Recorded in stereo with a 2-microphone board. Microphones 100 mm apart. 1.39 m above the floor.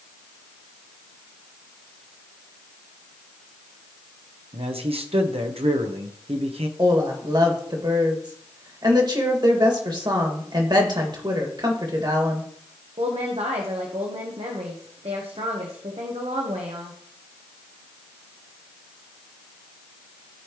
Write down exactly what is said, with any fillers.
And as he stood there drearily, he became... Ola loved the birds, and the cheer of their vesper song and bedtime twitter comforted Alan. Old men's eyes are like old men's memories. They are strongest for things a long way off.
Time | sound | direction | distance
4.5 | a man speaking | 80° right | 1.1 m
6.8 | a woman speaking | 50° right (ahead or behind) | 2 m
13.0 | a woman speaking | 80° right | 1.3 m